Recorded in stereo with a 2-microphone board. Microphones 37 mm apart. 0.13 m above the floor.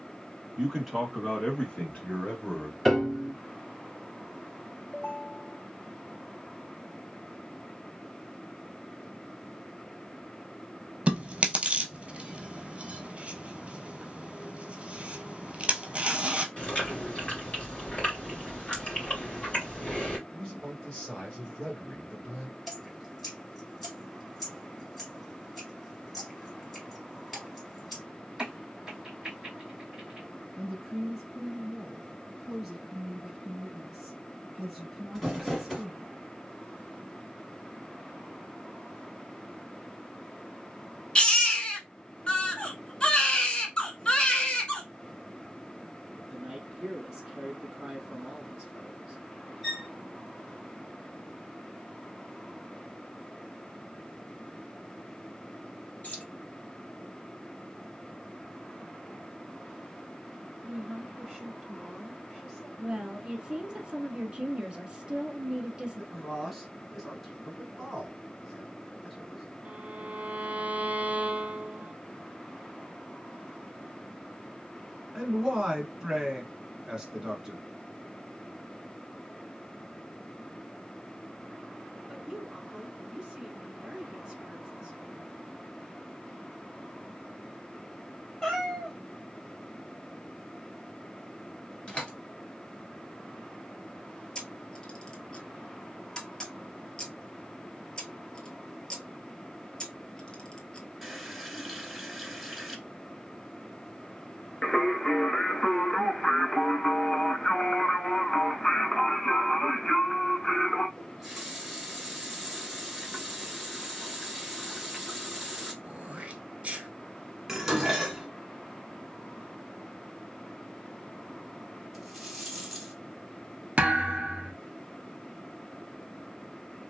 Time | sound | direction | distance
0.6 | a man speaking | 15° right (ahead or behind) | 1.2 m
2.9 | a piano | 5° left (ahead or behind) | 0.8 m
4.9 | a ringtone | 35° left (ahead or behind) | 1.5 m
11.1 | chewing | 35° right (ahead or behind) | 0.7 m
16.6 | chewing | 35° left (ahead or behind) | 2 m
20.3 | a man speaking | 25° left (ahead or behind) | 2 m
22.7 | dripping | 5° left (ahead or behind) | 2 m
28.4 | a crack | 15° right (ahead or behind) | 1.5 m
30.6 | a woman speaking | centre (ahead or behind) | 2.5 m
35.1 | crumpling | 10° left (ahead or behind) | 2 m
41.1 | a baby crying | 30° left (ahead or behind) | 0.9 m
46.2 | a man speaking | 10° right (ahead or behind) | 2 m
49.6 | a violin | centre (ahead or behind) | 1.3 m
56.0 | keys jangling | 40° left (ahead or behind) | 1.5 m
60.6 | a woman speaking | 5° right (ahead or behind) | 1.6 m
62.8 | a woman speaking | 20° right (ahead or behind) | 1.1 m
66.0 | a man speaking | 5° left (ahead or behind) | 1.8 m
69.7 | a violin | 45° right (ahead or behind) | 0.5 m
75.2 | a man speaking | 15° right (ahead or behind) | 1.0 m
82.1 | a woman speaking | 20° right (ahead or behind) | 1.6 m
88.4 | a cat meowing | 15° left (ahead or behind) | 1.7 m
91.9 | a door slam | 30° left (ahead or behind) | 1.8 m
94.3 | a camera shutter | 20° left (ahead or behind) | 0.9 m
101.0 | a running tap | centre (ahead or behind) | 1.1 m
104.6 | singing | 15° left (ahead or behind) | 0.5 m
111.0 | a running tap | 5° right (ahead or behind) | 1.1 m
115.8 | throat clearing | 35° right (ahead or behind) | 0.8 m
117.5 | dishes clattering | 10° right (ahead or behind) | 0.8 m
121.9 | a rattle | 5° left (ahead or behind) | 2.0 m
123.8 | a thud | 35° right (ahead or behind) | 1.0 m